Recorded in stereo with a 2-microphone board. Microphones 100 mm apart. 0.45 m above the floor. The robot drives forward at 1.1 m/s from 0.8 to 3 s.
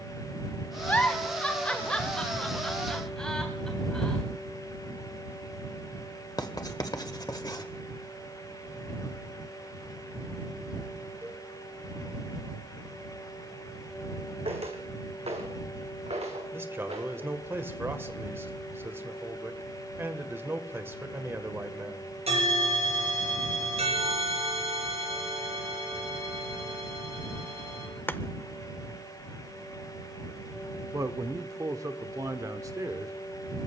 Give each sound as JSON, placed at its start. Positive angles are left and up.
{"t": 0.9, "sound": "a giggle", "side_deg": 15, "distance_m": 1.4}
{"t": 6.4, "sound": "writing", "side_deg": 40, "distance_m": 1.3}
{"t": 11.2, "sound": "a cowbell", "side_deg": -20, "distance_m": 1.2}
{"t": 14.4, "sound": "footsteps", "side_deg": -70, "distance_m": 2.0}
{"t": 16.5, "sound": "a man speaking", "side_deg": -20, "distance_m": 1.6}
{"t": 22.3, "sound": "a bell", "side_deg": -85, "distance_m": 6.5}
{"t": 28.1, "sound": "chopping", "side_deg": 20, "distance_m": 0.5}
{"t": 30.9, "sound": "a man speaking", "side_deg": -30, "distance_m": 0.9}